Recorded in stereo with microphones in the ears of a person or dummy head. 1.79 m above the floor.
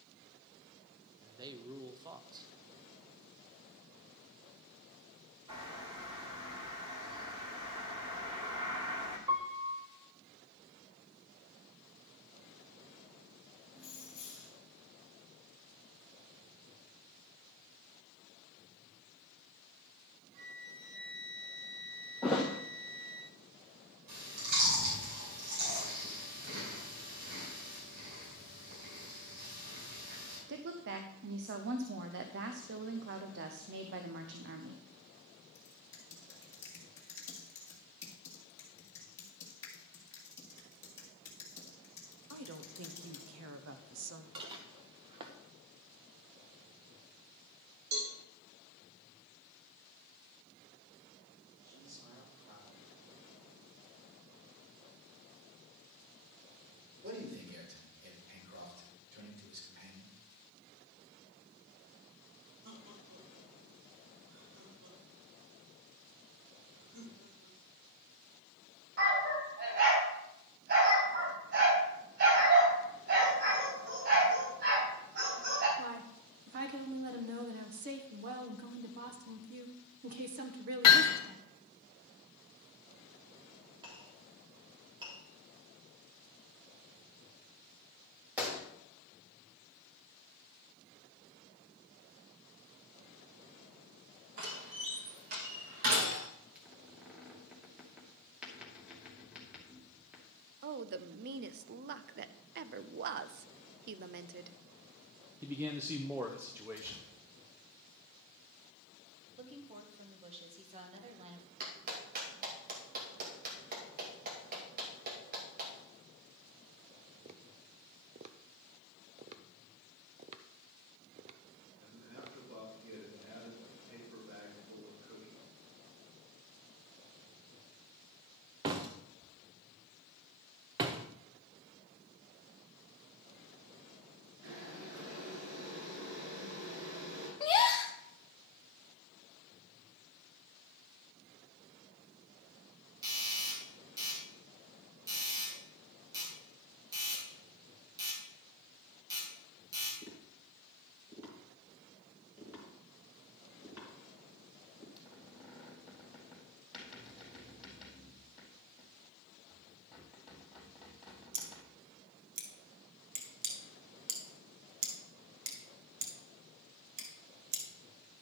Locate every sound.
1.2 s a man speaking: 25° right (ahead or behind), 0.7 m
5.5 s a bird: 25° right (ahead or behind), 1.9 m
9.3 s a piano: 20° right (ahead or behind), 1.0 m
13.8 s keys jangling: 5° right (ahead or behind), 0.7 m
20.3 s a flute: 45° right (ahead or behind), 4 m
22.2 s a thud: centre (ahead or behind), 1.2 m
24.1 s chewing: 60° right (ahead or behind), 4.5 m
30.5 s a woman speaking: 65° right (ahead or behind), 0.8 m
35.5 s typing on a keyboard: 15° left (ahead or behind), 1.9 m
42.3 s a woman speaking: 70° right (ahead or behind), 1.0 m
44.4 s dishes clattering: 30° right (ahead or behind), 0.9 m
47.9 s a cowbell: 85° right, 3 m
51.6 s a man speaking: 65° right (ahead or behind), 4.5 m
57.0 s a man speaking: 65° right (ahead or behind), 5.5 m
62.6 s laughter: 65° right (ahead or behind), 6 m
69.0 s a dog barking: 60° right (ahead or behind), 4.5 m
75.8 s a woman speaking: 40° right (ahead or behind), 1.0 m
80.8 s hammering: 30° left (ahead or behind), 2.5 m
83.8 s a clink: 30° right (ahead or behind), 3.5 m
88.4 s a gunshot: 10° right (ahead or behind), 3 m
94.4 s a door slam: 40° right (ahead or behind), 1.5 m
96.5 s a squeak: 5° right (ahead or behind), 2.5 m
100.6 s a woman speaking: 60° right (ahead or behind), 0.6 m
105.4 s a man speaking: 15° right (ahead or behind), 0.7 m
106.8 s tearing paper: 10° right (ahead or behind), 3.5 m
109.4 s a woman speaking: 35° right (ahead or behind), 1.8 m
111.6 s a clap: 50° right (ahead or behind), 2 m
117.2 s tapping: 40° right (ahead or behind), 0.6 m
121.8 s a man speaking: 60° right (ahead or behind), 3.5 m
128.6 s a door slam: 25° right (ahead or behind), 0.6 m
134.4 s boiling: 75° right (ahead or behind), 5.5 m
137.4 s a gasp: 25° left (ahead or behind), 0.9 m
143.0 s a doorbell: 20° right (ahead or behind), 2.5 m
150.0 s tapping: 15° right (ahead or behind), 3 m
155.0 s a squeak: centre (ahead or behind), 4.5 m
161.3 s scissors: 55° right (ahead or behind), 1.8 m